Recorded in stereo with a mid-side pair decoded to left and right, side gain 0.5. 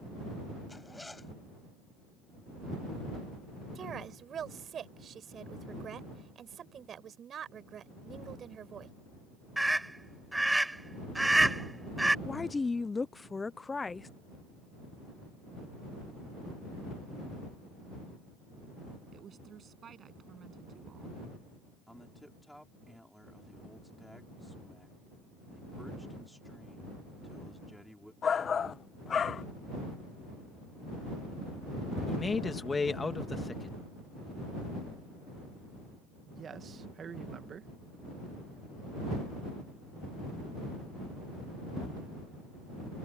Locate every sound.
0.7 s a zipper: 10° left
3.8 s a woman speaking: 50° right
9.6 s a scream: 10° right
12.2 s a woman speaking: 25° left
19.1 s a woman speaking: 45° right
21.9 s a man speaking: straight ahead
28.2 s a shout: 40° left
32.1 s a man speaking: 25° left
36.3 s a man speaking: 45° right